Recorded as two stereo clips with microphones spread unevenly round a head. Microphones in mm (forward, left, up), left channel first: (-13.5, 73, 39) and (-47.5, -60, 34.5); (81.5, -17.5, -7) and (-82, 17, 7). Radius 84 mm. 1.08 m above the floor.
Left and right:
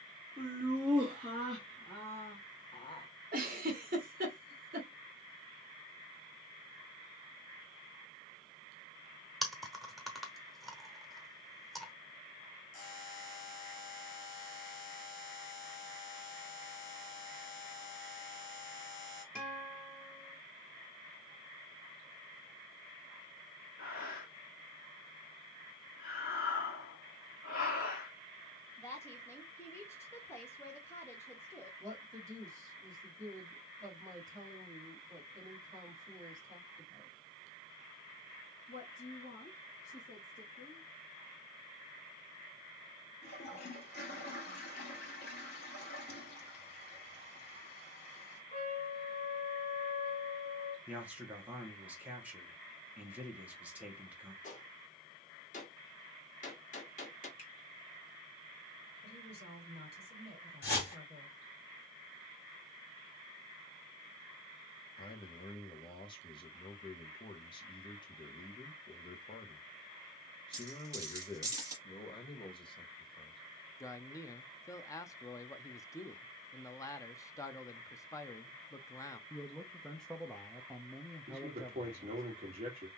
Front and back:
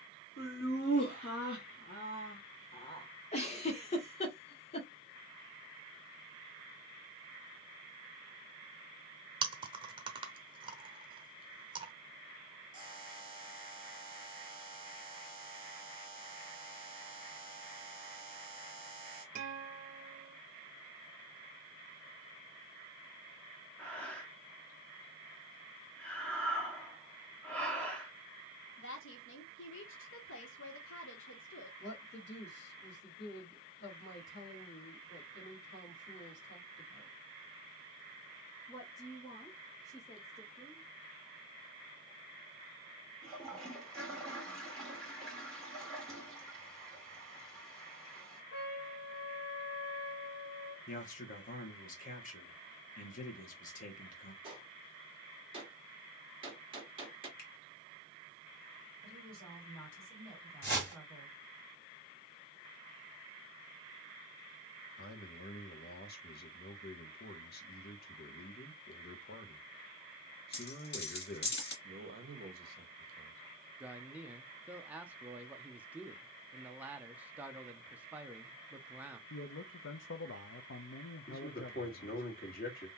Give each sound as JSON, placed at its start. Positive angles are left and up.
{"t": 0.4, "sound": "laughter", "azimuth_deg": -25, "distance_m": 1.8}
{"t": 3.3, "sound": "a giggle", "azimuth_deg": -65, "distance_m": 1.3}
{"t": 9.4, "sound": "chewing", "azimuth_deg": 160, "distance_m": 0.8}
{"t": 12.7, "sound": "a buzzer", "azimuth_deg": 100, "distance_m": 1.3}
{"t": 19.4, "sound": "a guitar", "azimuth_deg": 160, "distance_m": 1.0}
{"t": 23.8, "sound": "breathing", "azimuth_deg": 70, "distance_m": 1.7}
{"t": 28.8, "sound": "a woman speaking", "azimuth_deg": 0, "distance_m": 1.4}
{"t": 31.8, "sound": "a woman speaking", "azimuth_deg": -35, "distance_m": 1.8}
{"t": 38.7, "sound": "a woman speaking", "azimuth_deg": 55, "distance_m": 1.2}
{"t": 43.2, "sound": "a toilet flushing", "azimuth_deg": 75, "distance_m": 1.4}
{"t": 48.5, "sound": "a trumpet", "azimuth_deg": 20, "distance_m": 1.0}
{"t": 50.9, "sound": "a man speaking", "azimuth_deg": -30, "distance_m": 1.1}
{"t": 54.4, "sound": "a gunshot", "azimuth_deg": 110, "distance_m": 1.2}
{"t": 57.4, "sound": "a finger snap", "azimuth_deg": 25, "distance_m": 1.4}
{"t": 59.0, "sound": "a woman speaking", "azimuth_deg": 75, "distance_m": 2.0}
{"t": 60.6, "sound": "a whoosh", "azimuth_deg": 65, "distance_m": 2.0}
{"t": 65.0, "sound": "a man speaking", "azimuth_deg": 20, "distance_m": 0.9}
{"t": 70.5, "sound": "a dropped coin", "azimuth_deg": -35, "distance_m": 2.0}
{"t": 71.8, "sound": "a man speaking", "azimuth_deg": 130, "distance_m": 1.1}
{"t": 73.8, "sound": "a man speaking", "azimuth_deg": 90, "distance_m": 0.6}
{"t": 79.3, "sound": "a man speaking", "azimuth_deg": -10, "distance_m": 0.5}
{"t": 81.3, "sound": "a man speaking", "azimuth_deg": -50, "distance_m": 1.3}